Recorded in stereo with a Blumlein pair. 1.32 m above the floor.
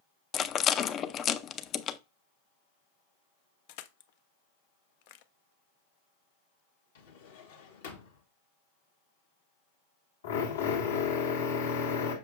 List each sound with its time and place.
0.3 s a rattle: 30° left, 0.5 m
3.7 s crushing: 45° left, 0.5 m
7.0 s a drawer: 60° left, 1.6 m
10.2 s a drill: 65° left, 1.9 m